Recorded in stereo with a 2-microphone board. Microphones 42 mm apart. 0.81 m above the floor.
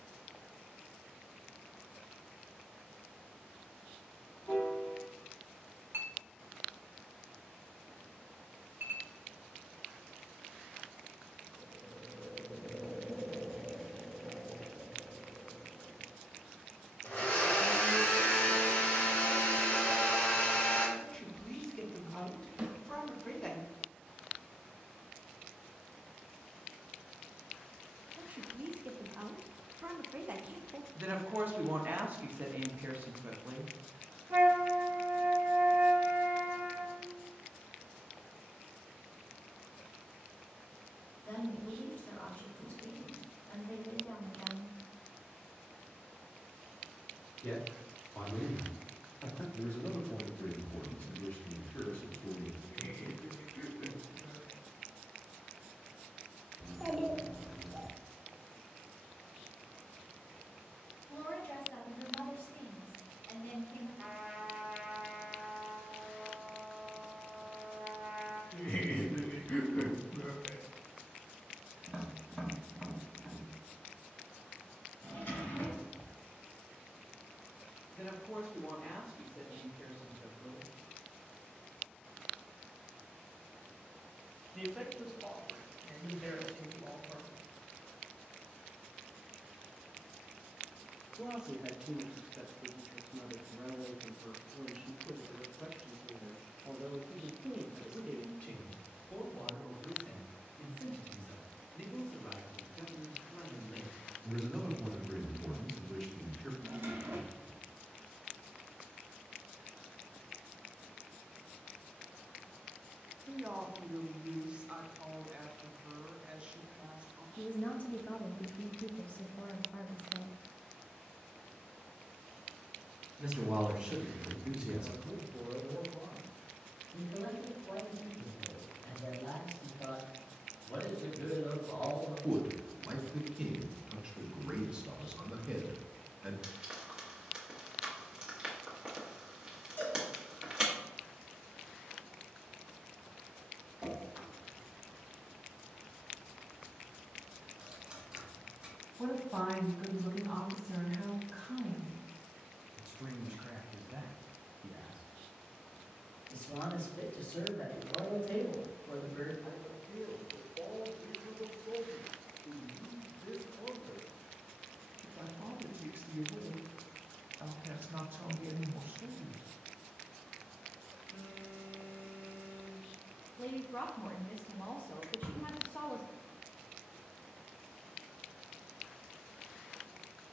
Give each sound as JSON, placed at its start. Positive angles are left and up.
{"t": 4.5, "sound": "a piano", "side_deg": 70, "distance_m": 2.0}
{"t": 5.9, "sound": "a clink", "side_deg": -65, "distance_m": 0.6}
{"t": 11.6, "sound": "boiling", "side_deg": 10, "distance_m": 0.6}
{"t": 17.0, "sound": "a blender", "side_deg": 65, "distance_m": 1.9}
{"t": 21.0, "sound": "a woman speaking", "side_deg": 20, "distance_m": 0.9}
{"t": 22.6, "sound": "a snare drum", "side_deg": -30, "distance_m": 1.5}
{"t": 28.2, "sound": "a woman speaking", "side_deg": -40, "distance_m": 0.5}
{"t": 30.9, "sound": "a woman speaking", "side_deg": -50, "distance_m": 0.7}
{"t": 34.3, "sound": "a flute", "side_deg": -60, "distance_m": 0.7}
{"t": 41.2, "sound": "a woman speaking", "side_deg": 50, "distance_m": 1.7}
{"t": 47.4, "sound": "a man speaking", "side_deg": 65, "distance_m": 1.6}
{"t": 49.5, "sound": "a man speaking", "side_deg": 55, "distance_m": 1.7}
{"t": 52.6, "sound": "laughter", "side_deg": 60, "distance_m": 1.8}
{"t": 56.6, "sound": "a child speaking", "side_deg": 0, "distance_m": 1.1}
{"t": 61.1, "sound": "a woman speaking", "side_deg": 50, "distance_m": 1.8}
{"t": 64.0, "sound": "a trumpet", "side_deg": -25, "distance_m": 1.6}
{"t": 68.5, "sound": "laughter", "side_deg": 40, "distance_m": 0.7}
{"t": 71.9, "sound": "tapping", "side_deg": -5, "distance_m": 1.0}
{"t": 75.0, "sound": "a drawer", "side_deg": 85, "distance_m": 2.0}
{"t": 77.9, "sound": "a woman speaking", "side_deg": 35, "distance_m": 1.2}
{"t": 84.5, "sound": "a man speaking", "side_deg": 0, "distance_m": 0.9}
{"t": 91.2, "sound": "a woman speaking", "side_deg": -20, "distance_m": 1.0}
{"t": 97.9, "sound": "a man speaking", "side_deg": 40, "distance_m": 1.4}
{"t": 104.2, "sound": "a man speaking", "side_deg": 10, "distance_m": 1.2}
{"t": 106.6, "sound": "a drawer", "side_deg": -80, "distance_m": 0.9}
{"t": 113.3, "sound": "a woman speaking", "side_deg": -30, "distance_m": 0.6}
{"t": 117.4, "sound": "a woman speaking", "side_deg": 35, "distance_m": 0.7}
{"t": 123.2, "sound": "a man speaking", "side_deg": -25, "distance_m": 1.2}
{"t": 124.8, "sound": "a man speaking", "side_deg": -20, "distance_m": 0.8}
{"t": 126.9, "sound": "a man speaking", "side_deg": 45, "distance_m": 1.9}
{"t": 132.2, "sound": "a man speaking", "side_deg": -25, "distance_m": 0.9}
{"t": 136.4, "sound": "frying", "side_deg": -20, "distance_m": 1.3}
{"t": 139.8, "sound": "a cowbell", "side_deg": 60, "distance_m": 1.9}
{"t": 143.8, "sound": "dripping", "side_deg": -20, "distance_m": 1.8}
{"t": 149.0, "sound": "a woman speaking", "side_deg": -5, "distance_m": 1.0}
{"t": 152.8, "sound": "a man speaking", "side_deg": -30, "distance_m": 0.5}
{"t": 156.3, "sound": "a man speaking", "side_deg": 45, "distance_m": 1.6}
{"t": 159.4, "sound": "a man speaking", "side_deg": 25, "distance_m": 1.1}
{"t": 165.0, "sound": "a man speaking", "side_deg": -55, "distance_m": 0.7}
{"t": 171.1, "sound": "a phone buzzing", "side_deg": 75, "distance_m": 1.7}
{"t": 173.4, "sound": "a woman speaking", "side_deg": 45, "distance_m": 0.6}
{"t": 175.0, "sound": "a splash", "side_deg": -40, "distance_m": 0.6}